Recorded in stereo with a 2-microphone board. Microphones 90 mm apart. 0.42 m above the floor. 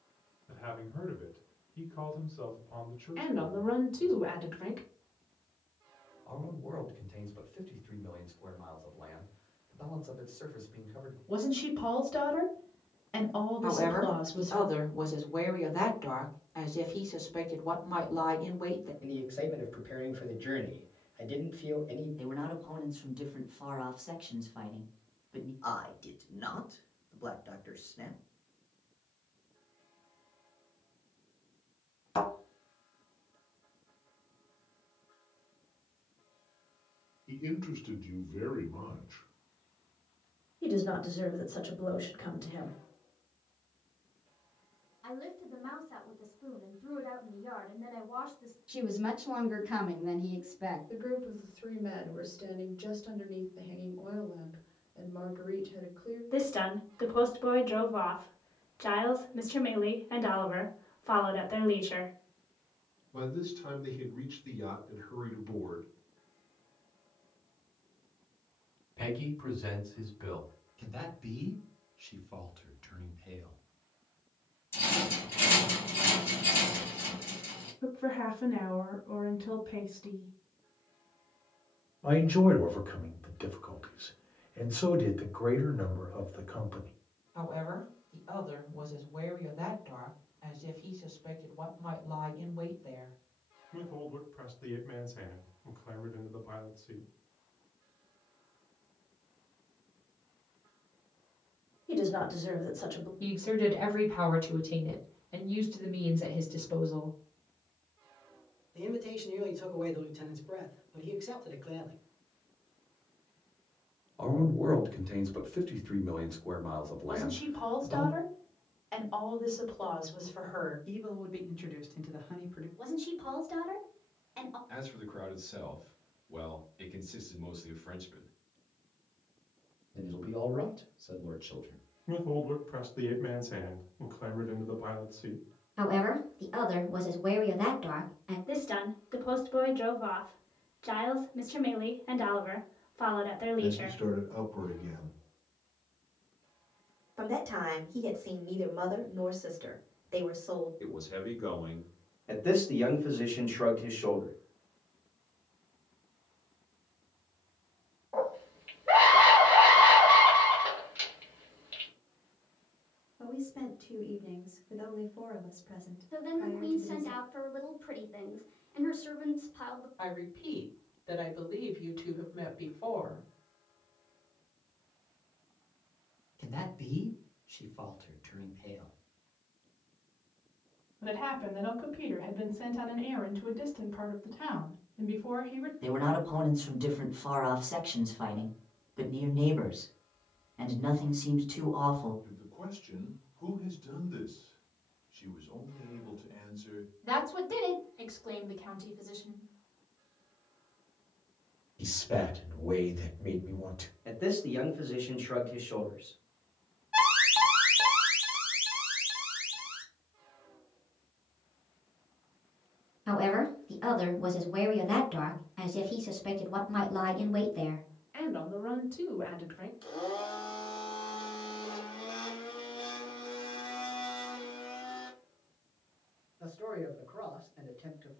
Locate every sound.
0.5 s a man speaking: 20° left (ahead or behind), 1.6 m
3.2 s a woman speaking: 10° left (ahead or behind), 1.7 m
6.2 s a man speaking: 10° left (ahead or behind), 1.5 m
11.3 s a woman speaking: 15° left (ahead or behind), 0.9 m
13.6 s a woman speaking: 30° left (ahead or behind), 0.9 m
19.0 s a man speaking: 25° left (ahead or behind), 1.8 m
22.2 s a man speaking: 10° right (ahead or behind), 0.8 m
25.6 s a man speaking: 25° left (ahead or behind), 0.8 m
32.1 s a thud: 60° left (ahead or behind), 1.5 m
37.3 s a man speaking: 45° left (ahead or behind), 1.1 m
40.6 s a woman speaking: 30° left (ahead or behind), 1.7 m
45.0 s a woman speaking: 50° left (ahead or behind), 1.8 m
48.7 s a woman speaking: 10° right (ahead or behind), 0.8 m
50.9 s a woman speaking: 30° left (ahead or behind), 1.5 m
56.3 s a woman speaking: 30° left (ahead or behind), 1.1 m
63.1 s a man speaking: 50° left (ahead or behind), 1.9 m
69.0 s a man speaking: 45° left (ahead or behind), 1.8 m
70.8 s a man speaking: centre (ahead or behind), 1.1 m
74.7 s a rattle: 25° left (ahead or behind), 1.8 m
77.8 s a woman speaking: 55° left (ahead or behind), 1.8 m
82.0 s a man speaking: 15° left (ahead or behind), 0.8 m
87.3 s a woman speaking: 40° left (ahead or behind), 1.5 m
93.7 s a man speaking: 20° left (ahead or behind), 1.3 m
101.9 s a woman speaking: 35° left (ahead or behind), 1.6 m
103.2 s a woman speaking: 20° left (ahead or behind), 1.3 m
108.7 s a man speaking: centre (ahead or behind), 1.5 m
114.2 s a man speaking: 5° left (ahead or behind), 1.2 m
117.1 s a woman speaking: 5° left (ahead or behind), 1.6 m
120.9 s a man speaking: 5° left (ahead or behind), 0.8 m
122.8 s a woman speaking: 10° right (ahead or behind), 1.3 m
124.7 s a man speaking: 5° left (ahead or behind), 1.2 m
129.9 s a man speaking: 45° left (ahead or behind), 1.6 m
132.1 s a man speaking: 25° left (ahead or behind), 0.9 m
135.8 s a woman speaking: 5° right (ahead or behind), 0.8 m
138.5 s a woman speaking: 30° left (ahead or behind), 1.1 m
143.6 s a man speaking: 20° left (ahead or behind), 1.0 m
147.2 s a woman speaking: 30° right (ahead or behind), 0.9 m
150.8 s a man speaking: 35° left (ahead or behind), 1.0 m
152.3 s a man speaking: 20° left (ahead or behind), 1.3 m
158.1 s a scream: 20° right (ahead or behind), 1.1 m
163.2 s a woman speaking: 20° left (ahead or behind), 1.1 m
166.1 s a woman speaking: 20° left (ahead or behind), 0.8 m
170.0 s a woman speaking: 45° left (ahead or behind), 1.8 m
176.4 s a man speaking: 25° left (ahead or behind), 0.9 m
181.0 s a woman speaking: 25° left (ahead or behind), 1.5 m
185.8 s a man speaking: 10° right (ahead or behind), 1.3 m
192.2 s a man speaking: 30° left (ahead or behind), 1.4 m
197.0 s a woman speaking: 30° left (ahead or behind), 1.6 m
201.8 s a man speaking: 30° left (ahead or behind), 1.4 m
204.1 s a man speaking: 20° left (ahead or behind), 1.0 m
206.9 s an alarm: 15° right (ahead or behind), 0.6 m
213.1 s a woman speaking: centre (ahead or behind), 1.7 m
218.1 s a woman speaking: 20° left (ahead or behind), 0.9 m
219.8 s a blender: 65° left (ahead or behind), 0.8 m
226.4 s a man speaking: 15° left (ahead or behind), 1.4 m